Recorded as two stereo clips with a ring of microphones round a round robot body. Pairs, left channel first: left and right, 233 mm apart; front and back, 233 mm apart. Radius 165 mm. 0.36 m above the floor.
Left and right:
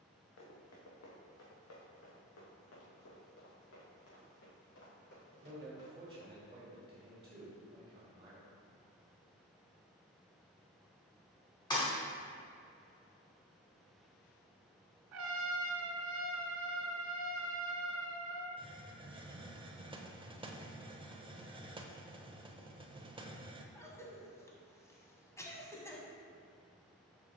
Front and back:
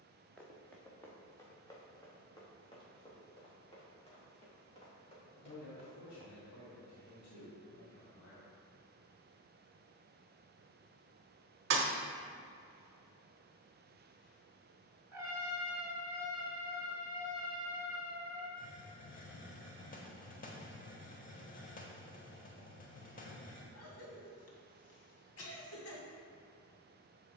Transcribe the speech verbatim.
Well, now, unfortunately, part of it can too become viral.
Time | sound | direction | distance
0.4 | running footsteps | 85° left | 2.5 m
5.3 | a man speaking | 30° right | 1.7 m
11.7 | a thud | 165° left | 0.7 m
15.1 | a trumpet | 100° right | 1.1 m
18.6 | a hiss | 30° right | 0.7 m
23.8 | a cough | 10° left | 2 m